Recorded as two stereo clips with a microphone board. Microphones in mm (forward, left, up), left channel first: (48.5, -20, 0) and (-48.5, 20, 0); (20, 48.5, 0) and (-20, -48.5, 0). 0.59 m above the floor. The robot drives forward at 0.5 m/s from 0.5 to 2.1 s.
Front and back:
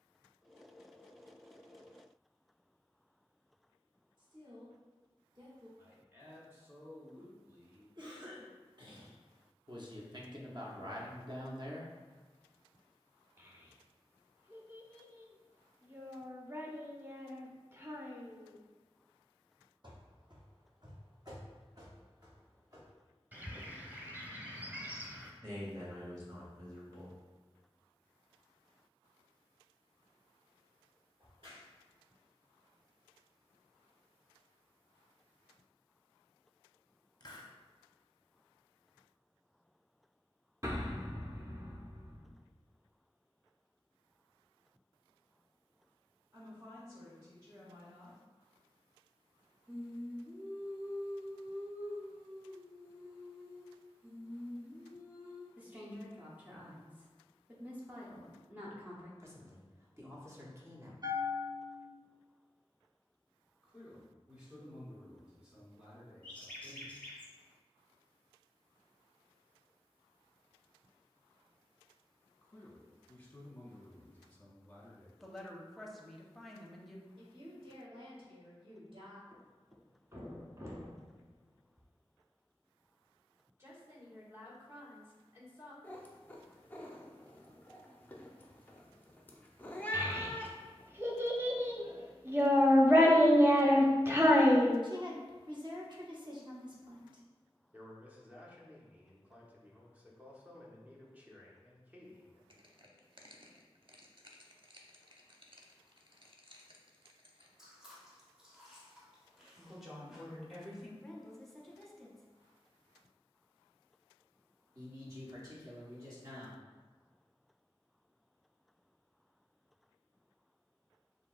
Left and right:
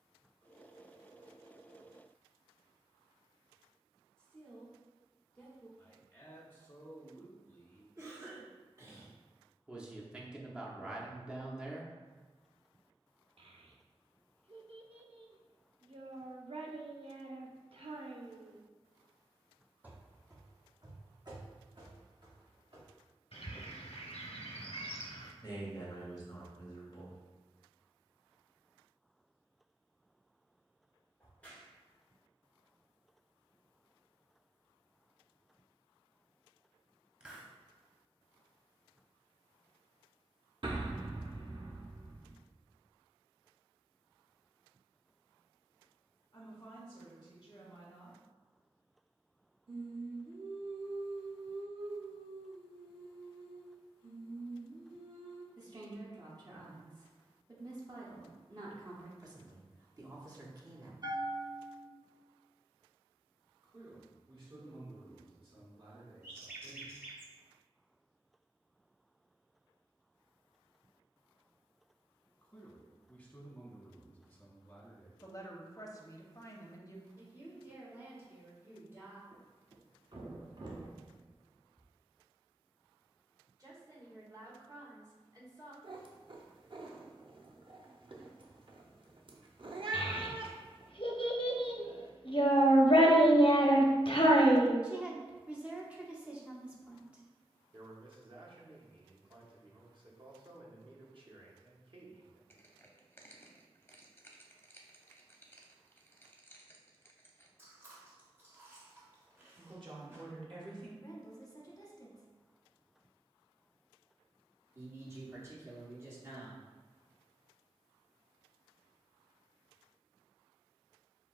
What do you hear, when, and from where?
4.2 s a woman speaking: 145° left, 1.1 m
5.8 s a man speaking: 115° left, 0.9 m
8.0 s a cough: 170° right, 1.3 m
9.7 s a man speaking: 170° left, 0.8 m
13.4 s a child speaking: 135° right, 0.8 m
19.8 s running footsteps: straight behind, 0.9 m; by 22.9 s 145° right, 2.5 m
23.3 s a bird: 85° left, 0.8 m
25.4 s a man speaking: 110° left, 1.7 m
31.2 s a crack: 145° left, 1.3 m
37.2 s a hiss: 35° right, 0.6 m
40.6 s an explosion: 145° right, 0.7 m
46.3 s a woman speaking: 110° left, 1.7 m
49.7 s singing: 130° right, 1.2 m
55.6 s a woman speaking: 135° right, 1.3 m
59.2 s a man speaking: 150° right, 1.0 m
61.0 s a bell: 160° right, 0.6 m
63.6 s a man speaking: 120° right, 1.6 m
66.2 s a bird: 80° right, 1.1 m
72.4 s a man speaking: 15° left, 0.8 m
75.2 s a woman speaking: 70° left, 0.6 m
77.2 s a woman speaking: straight behind, 1.8 m
79.3 s a thud: 145° right, 0.9 m
83.6 s a woman speaking: 150° right, 1.8 m
85.8 s a cat meowing: 90° right, 0.6 m
89.9 s a child speaking: 95° left, 0.8 m
94.8 s a woman speaking: 175° left, 1.0 m
97.7 s a man speaking: 130° right, 1.0 m
102.5 s crushing: 135° left, 0.6 m
107.6 s chewing: 125° right, 1.3 m
109.6 s a woman speaking: 115° right, 1.4 m
111.0 s a woman speaking: 65° left, 0.8 m
114.8 s a man speaking: 165° right, 1.4 m